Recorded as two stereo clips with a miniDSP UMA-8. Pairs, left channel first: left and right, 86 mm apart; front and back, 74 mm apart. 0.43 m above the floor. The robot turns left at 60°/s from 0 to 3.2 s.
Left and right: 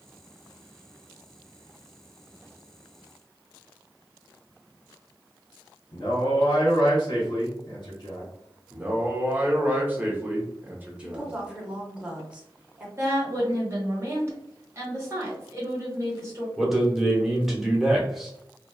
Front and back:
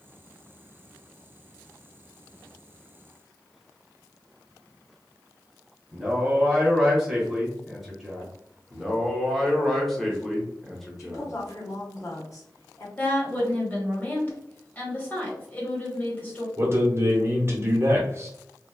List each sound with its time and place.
5.9 s a man speaking: 90° left, 1.5 m
8.7 s a man speaking: 85° right, 0.8 m
11.0 s a woman speaking: 20° right, 1.0 m
13.0 s a woman speaking: 50° right, 1.2 m
16.6 s a man speaking: 175° right, 0.9 m